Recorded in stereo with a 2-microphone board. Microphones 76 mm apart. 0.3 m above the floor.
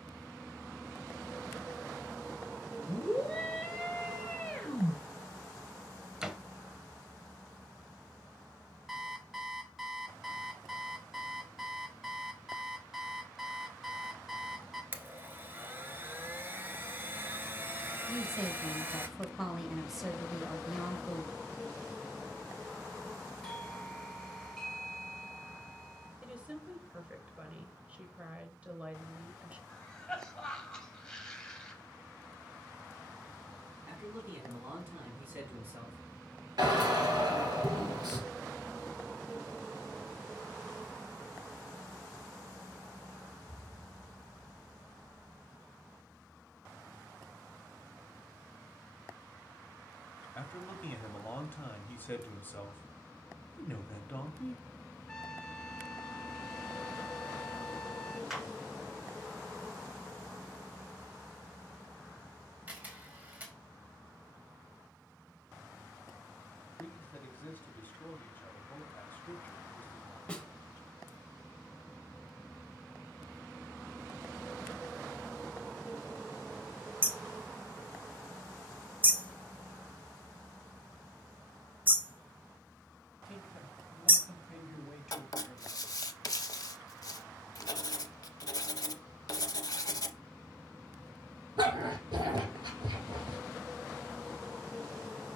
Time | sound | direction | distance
2.9 | a scream | 15° left (ahead or behind) | 1.3 m
6.2 | a door slam | 10° right (ahead or behind) | 0.8 m
8.9 | an alarm clock | centre (ahead or behind) | 1.3 m
14.9 | a blender | 30° right (ahead or behind) | 0.9 m
18.1 | a woman speaking | 5° right (ahead or behind) | 1.0 m
23.4 | a doorbell | 5° left (ahead or behind) | 1.4 m
26.2 | a woman speaking | 20° right (ahead or behind) | 1.1 m
29.7 | a cough | 10° left (ahead or behind) | 2 m
33.9 | a man speaking | 30° right (ahead or behind) | 3 m
36.6 | a drill | 65° right (ahead or behind) | 2.5 m
43.4 | an explosion | 25° left (ahead or behind) | 1.8 m
50.4 | a man speaking | 25° left (ahead or behind) | 1.1 m
55.1 | a trumpet | 10° left (ahead or behind) | 0.9 m
58.3 | a clap | 5° right (ahead or behind) | 3 m
62.7 | a camera shutter | 20° right (ahead or behind) | 1.9 m
66.8 | a man speaking | 25° left (ahead or behind) | 1.2 m
70.3 | a snare drum | 15° left (ahead or behind) | 1.1 m
77.0 | hammering | 25° right (ahead or behind) | 0.8 m
83.2 | a man speaking | 5° right (ahead or behind) | 1.9 m
85.1 | writing | 50° left (ahead or behind) | 0.6 m
91.6 | a dog barking | 80° right | 1.8 m